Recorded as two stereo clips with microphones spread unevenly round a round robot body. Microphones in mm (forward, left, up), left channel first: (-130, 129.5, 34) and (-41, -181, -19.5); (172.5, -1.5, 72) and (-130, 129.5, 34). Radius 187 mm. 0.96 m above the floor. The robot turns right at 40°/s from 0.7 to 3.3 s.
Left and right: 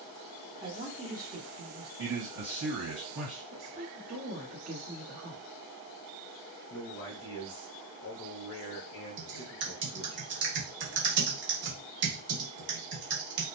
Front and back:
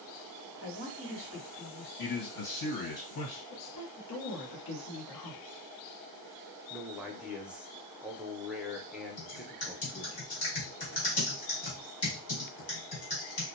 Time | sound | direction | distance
0.6 | a man speaking | 150° right | 1.0 m
2.0 | a man speaking | 60° right | 1.5 m
3.5 | a woman speaking | 35° right | 1.0 m
6.7 | a man speaking | 80° left | 0.8 m
9.2 | typing on a keyboard | 60° right | 0.8 m